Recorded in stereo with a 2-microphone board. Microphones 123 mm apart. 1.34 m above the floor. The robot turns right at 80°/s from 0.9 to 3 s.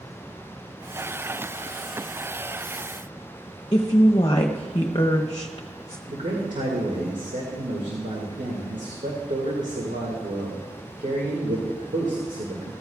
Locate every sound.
3.7 s a woman speaking: 35° left (ahead or behind), 0.9 m
6.1 s a man speaking: 85° right, 2.0 m